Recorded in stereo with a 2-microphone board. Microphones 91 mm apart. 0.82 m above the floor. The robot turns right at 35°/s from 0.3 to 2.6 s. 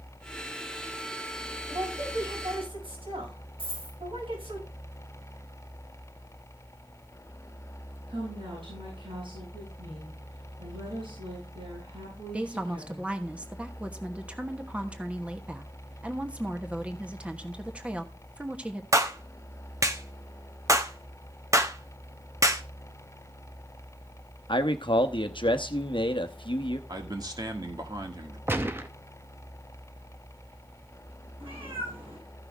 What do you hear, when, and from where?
1.7 s a woman speaking: 135° right, 6 m; by 4.6 s 100° right, 6 m
3.6 s a dropped coin: 80° right, 9 m
8.1 s a woman speaking: 65° right (ahead or behind), 7 m
12.3 s a woman speaking: 15° right (ahead or behind), 1.1 m
18.9 s a clap: 35° right (ahead or behind), 0.8 m
24.5 s a man speaking: 65° left (ahead or behind), 0.9 m
26.9 s a man speaking: 45° right (ahead or behind), 1.6 m
28.5 s a gunshot: 25° right (ahead or behind), 0.8 m
31.4 s a cat meowing: 85° right, 5.5 m